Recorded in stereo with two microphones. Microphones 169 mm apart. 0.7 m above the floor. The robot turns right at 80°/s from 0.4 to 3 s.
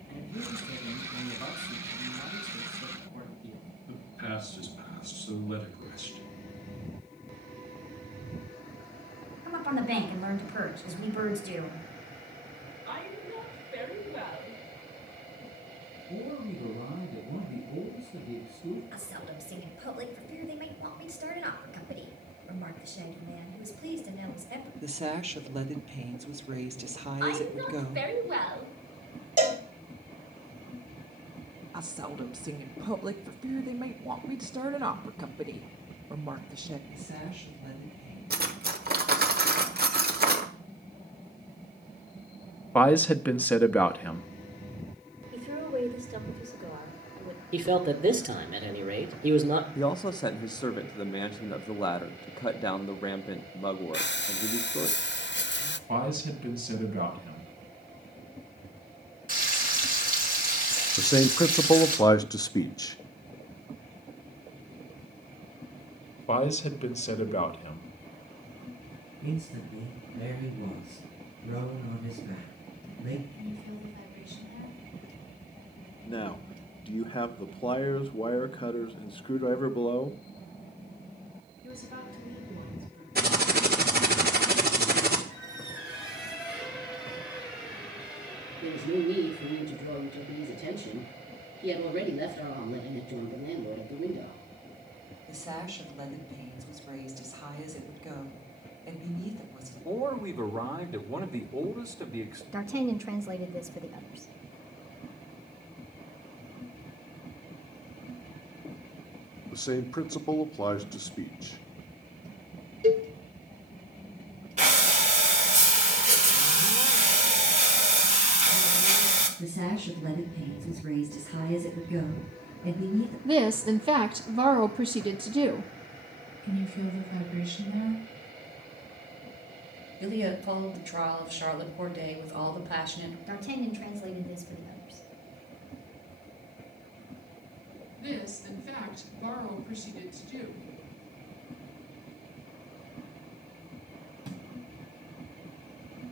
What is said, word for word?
And here's taken on the bus in the United States Supreme Court of Appeal. The past is past, so let it rest. Come up on the bank and learn to perch, as we birds do. I'm not very well. Or we've arrived at one of the oldest of the exclusive... I seldom sing in public for fear they might want me to start an opera company, remarked the shaggy man, who was pleased to know his effort. The sash of leaden panes was raised as high as I'm it would go. I'm not very well. I seldom sing in public for fear they might want me to start an opera company, remarked the shaggy sash of leaden panes. Spies had been said about him. He threw away the stump of his cigar. He felt that this time, at any rate, he was not... He also sent his servant to the mansion of the latter to cut down the rampant mugwort and give his story. Spies had been said about him. The same principle applies to speech. Spies had been said about him. Instantly, there he was, thrown on his back. Late. Can you feel the vibration there? Now, do you have the pliers, wire cutters, and screwdriver below? He was about to leave once. There was no need for me to draw Utopia's attention. He had already left our omelette and had joined the landlord at the window. The sash of leaden panes was raised as high as it would go, and beneath it was... Or we've arrived at one of the oldest of the... Ex- D'Artagnan translated this for the others. The same principle applies to speech. The sash of leaden panes was raised as high as it would go, and beneath it... This, in fact, Varro proceeded to do. Can you feel the vibration there? Juliet followed the trial of Charlotte Corday with all the passionate... D'Artagnan translated this for the others. This, in fact, Varro proceeded to do.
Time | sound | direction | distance
0.1 | a man speaking | 70° left | 4.5 m
3.9 | a man speaking | 75° right (ahead or behind) | 6 m
9.4 | a woman speaking | 80° right | 4.5 m
12.8 | a woman speaking | 85° right | 9.5 m
16.1 | a man speaking | 70° right (ahead or behind) | 5 m
18.9 | a woman speaking | 75° right (ahead or behind) | 4 m
24.8 | a woman speaking | 40° right (ahead or behind) | 1.3 m
27.2 | a woman speaking | 75° right (ahead or behind) | 3.5 m
29.4 | a cowbell | 45° right (ahead or behind) | 4 m
31.7 | a woman speaking | 25° right (ahead or behind) | 0.8 m
36.9 | a woman speaking | 80° right | 6 m
38.3 | cutlery clinking | 60° right (ahead or behind) | 1.3 m
42.8 | a man speaking | 10° left (ahead or behind) | 0.8 m
45.3 | a woman speaking | 40° right (ahead or behind) | 3 m
47.5 | a man speaking | 50° right (ahead or behind) | 1.6 m
49.8 | a man speaking | 25° left (ahead or behind) | 0.7 m
53.9 | breathing | 85° left | 0.7 m
55.9 | a man speaking | 60° right (ahead or behind) | 4.5 m
59.3 | frying | 55° right (ahead or behind) | 5 m
61.0 | a man speaking | 20° left (ahead or behind) | 0.5 m
66.3 | a man speaking | 40° left (ahead or behind) | 0.9 m
69.2 | a man speaking | 75° right (ahead or behind) | 5.5 m
73.3 | a woman speaking | 80° right | 5.5 m
76.0 | a man speaking | 30° left (ahead or behind) | 0.8 m
81.6 | a woman speaking | 65° right (ahead or behind) | 5.5 m
83.2 | typing on a keyboard | 60° right (ahead or behind) | 1.9 m
85.3 | a squeak | 5° right (ahead or behind) | 3.5 m
88.6 | a woman speaking | 80° right | 8.5 m
95.3 | a woman speaking | 20° right (ahead or behind) | 3 m
99.8 | a man speaking | 20° right (ahead or behind) | 1.8 m
102.5 | a woman speaking | 15° right (ahead or behind) | 1.1 m
109.5 | a man speaking | 20° left (ahead or behind) | 0.9 m
112.8 | a cowbell | 45° right (ahead or behind) | 0.9 m
114.6 | breathing | 40° right (ahead or behind) | 2.5 m
119.4 | a woman speaking | 80° right | 6.5 m
123.2 | a woman speaking | 30° right (ahead or behind) | 0.8 m
126.4 | a woman speaking | 80° right | 7 m
130.0 | a woman speaking | 80° right | 4 m
133.3 | a woman speaking | 75° right (ahead or behind) | 5 m
138.0 | a woman speaking | 80° right | 6 m
144.3 | a snare drum | 25° right (ahead or behind) | 2.5 m